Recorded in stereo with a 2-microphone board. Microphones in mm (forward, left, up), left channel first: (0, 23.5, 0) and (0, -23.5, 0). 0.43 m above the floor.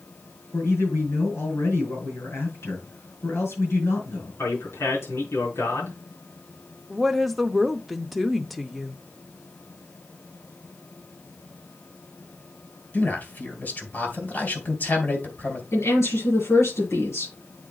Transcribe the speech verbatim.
Or either we know already what we are after, or else we do not know. Are you prepared to meet your God? What has the world been doing to you? Do not fear, Mister Boffin, that I shall contaminate the premise. In answer to the first of these,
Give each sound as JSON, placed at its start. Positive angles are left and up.
{"t": 0.5, "sound": "a man speaking", "side_deg": 75, "distance_m": 5.5}
{"t": 4.4, "sound": "a man speaking", "side_deg": 80, "distance_m": 5.0}
{"t": 6.9, "sound": "a woman speaking", "side_deg": 0, "distance_m": 0.7}
{"t": 12.9, "sound": "a man speaking", "side_deg": 40, "distance_m": 2.0}
{"t": 15.7, "sound": "a woman speaking", "side_deg": 80, "distance_m": 6.0}